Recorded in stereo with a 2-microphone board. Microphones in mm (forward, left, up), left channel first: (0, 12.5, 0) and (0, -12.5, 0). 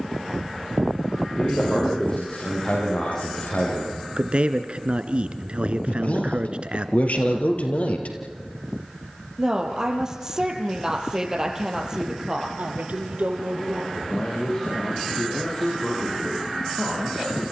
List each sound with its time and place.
1.4 s a man speaking: 55° left (ahead or behind), 9 m
4.2 s a man speaking: 45° right (ahead or behind), 1.4 m
5.9 s a man speaking: 65° left (ahead or behind), 4 m
9.4 s a woman speaking: 25° right (ahead or behind), 4 m
12.6 s a woman speaking: 65° right (ahead or behind), 3.5 m
13.9 s a man speaking: 30° left (ahead or behind), 6.5 m